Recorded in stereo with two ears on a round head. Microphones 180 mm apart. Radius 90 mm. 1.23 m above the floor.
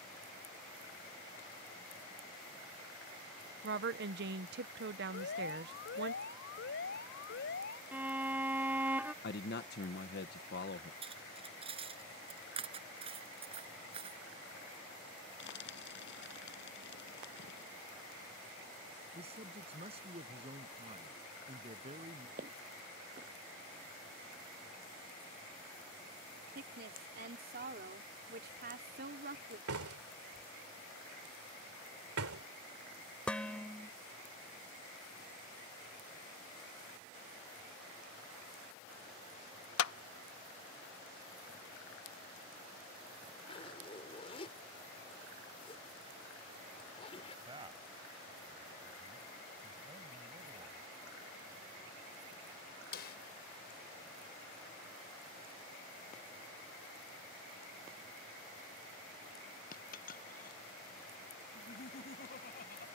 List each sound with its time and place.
3.6 s a woman speaking: 55° right (ahead or behind)
5.1 s an alarm: 65° left (ahead or behind)
7.9 s a violin: 10° right (ahead or behind)
9.2 s a man speaking: 55° left (ahead or behind)
11.0 s cutlery clinking: 30° right (ahead or behind)
15.4 s frying: 60° left (ahead or behind)
19.1 s a man speaking: 30° right (ahead or behind)
22.4 s footsteps: 40° right (ahead or behind)
26.6 s a woman speaking: 45° right (ahead or behind)
29.7 s a door slam: 90° right
33.3 s dishes clattering: 5° left (ahead or behind)
39.8 s a clap: 75° left (ahead or behind)
43.5 s a zipper: 30° left (ahead or behind)
47.5 s a man speaking: 25° right (ahead or behind)
52.9 s a snare drum: 55° left (ahead or behind)
59.7 s a dropped coin: 45° left (ahead or behind)
61.5 s laughter: 50° left (ahead or behind)